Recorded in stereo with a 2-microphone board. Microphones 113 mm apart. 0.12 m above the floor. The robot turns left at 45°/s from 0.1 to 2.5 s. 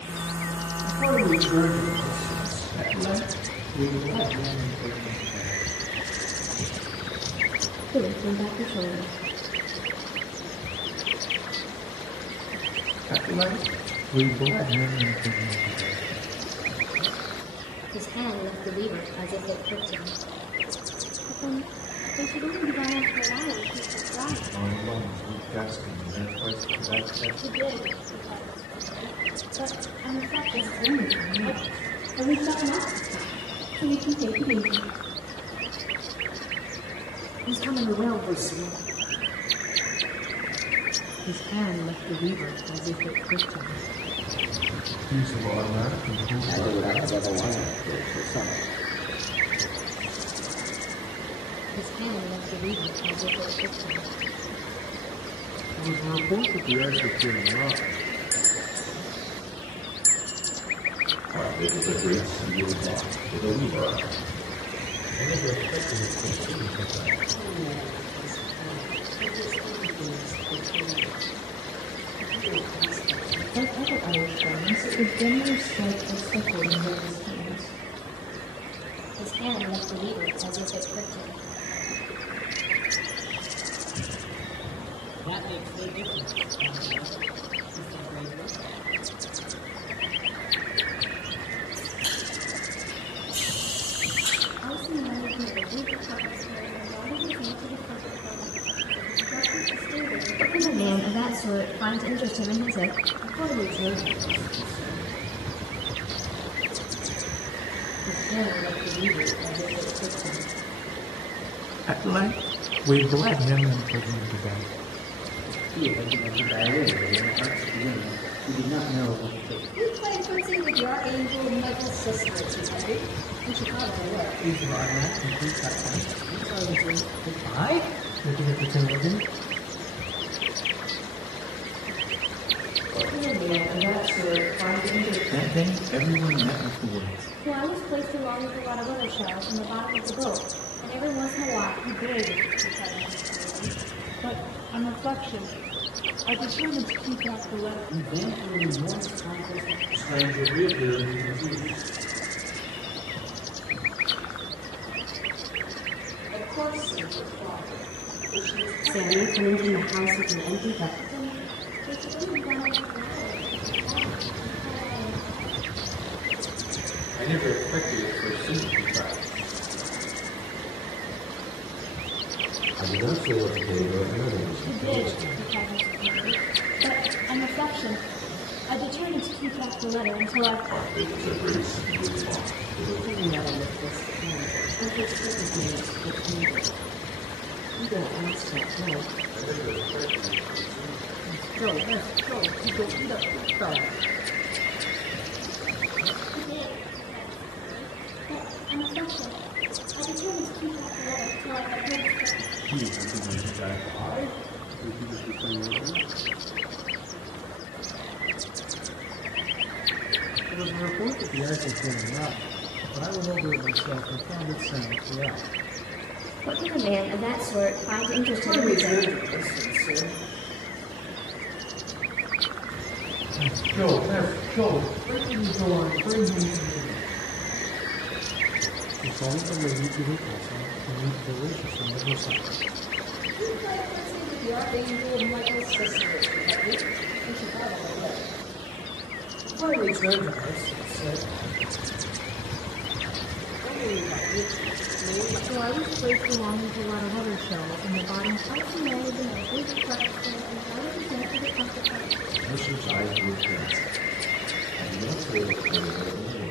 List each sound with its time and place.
0.8 s a man speaking: 30° right, 8 m; by 2.7 s 105° right, 8 m
2.8 s a woman speaking: 80° right, 8 m
7.9 s a woman speaking: 15° right (ahead or behind), 3.5 m
13.1 s a woman speaking: 25° right (ahead or behind), 1.7 m
17.9 s a woman speaking: 35° left (ahead or behind), 1.8 m
21.3 s a woman speaking: 15° left (ahead or behind), 1.3 m
24.5 s a man speaking: 15° right (ahead or behind), 5.5 m
27.4 s a woman speaking: 60° right (ahead or behind), 4 m
30.5 s a woman speaking: 55° right (ahead or behind), 2.5 m
37.5 s a woman speaking: 30° right (ahead or behind), 4 m
41.3 s a woman speaking: 20° left (ahead or behind), 1.6 m
45.1 s a man speaking: 50° right (ahead or behind), 4 m
46.5 s a man speaking: 35° left (ahead or behind), 1.6 m
51.8 s a woman speaking: 45° right (ahead or behind), 2 m
55.8 s a man speaking: 5° left (ahead or behind), 1.3 m
58.3 s a bell: 20° right (ahead or behind), 0.5 m
61.3 s a man speaking: 65° right (ahead or behind), 5.5 m
65.2 s a man speaking: 50° left (ahead or behind), 2.5 m
67.4 s a woman speaking: 55° left (ahead or behind), 2 m
73.5 s a woman speaking: 5° right (ahead or behind), 2 m
79.2 s a woman speaking: 65° right (ahead or behind), 3 m
85.2 s a woman speaking: 50° left (ahead or behind), 2 m
91.8 s a camera shutter: 80° right, 8 m
94.6 s a woman speaking: 50° right (ahead or behind), 3.5 m
100.4 s a woman speaking: 30° left (ahead or behind), 1.5 m
103.2 s a man speaking: 30° right (ahead or behind), 3.5 m
108.1 s a woman speaking: 45° right (ahead or behind), 2 m
111.9 s a woman speaking: 20° right (ahead or behind), 1.1 m
115.5 s a man speaking: 50° right (ahead or behind), 4 m
119.8 s a woman speaking: 60° right (ahead or behind), 3.5 m
124.4 s a man speaking: 15° right (ahead or behind), 4 m
127.5 s a man speaking: 35° left (ahead or behind), 1.9 m
132.9 s a woman speaking: 50° right (ahead or behind), 5.5 m
135.3 s a man speaking: 25° right (ahead or behind), 1.9 m
137.4 s a woman speaking: 55° right (ahead or behind), 3 m
141.8 s a woman speaking: 10° right (ahead or behind), 2.5 m
147.9 s a man speaking: 45° right (ahead or behind), 3 m
149.9 s a man speaking: 65° right (ahead or behind), 7 m
156.3 s a woman speaking: 70° right (ahead or behind), 7.5 m
158.8 s a woman speaking: 55° right (ahead or behind), 3 m
161.0 s a woman speaking: 75° right (ahead or behind), 7 m
167.2 s a man speaking: 55° right (ahead or behind), 3 m
172.8 s a man speaking: 50° right (ahead or behind), 4 m
174.7 s a woman speaking: 45° right (ahead or behind), 2 m
180.7 s a man speaking: 80° right, 8.5 m
183.0 s a woman speaking: 50° right (ahead or behind), 6 m
189.3 s a man speaking: 60° right (ahead or behind), 7 m
191.3 s a man speaking: 35° right (ahead or behind), 1.4 m
196.3 s a woman speaking: 40° left (ahead or behind), 1.8 m
202.4 s a man speaking: 45° right (ahead or behind), 3.5 m
203.8 s a man speaking: 35° right (ahead or behind), 4 m
210.5 s a man speaking: 30° right (ahead or behind), 1.5 m
216.5 s a woman speaking: centre (ahead or behind), 2.5 m
218.3 s a man speaking: 65° right (ahead or behind), 4.5 m
223.4 s a man speaking: 5° left (ahead or behind), 3 m
225.1 s a woman speaking: 55° right (ahead or behind), 7 m
229.0 s a man speaking: 40° right (ahead or behind), 1.5 m
233.4 s a woman speaking: 70° right (ahead or behind), 4 m
239.4 s a man speaking: 15° right (ahead or behind), 4.5 m
243.6 s a woman speaking: 45° left (ahead or behind), 1.9 m
245.5 s a woman speaking: 20° right (ahead or behind), 1.3 m
248.5 s a woman speaking: 30° right (ahead or behind), 5.5 m
252.5 s a man speaking: 70° right (ahead or behind), 4 m
254.8 s a man speaking: 70° right (ahead or behind), 6 m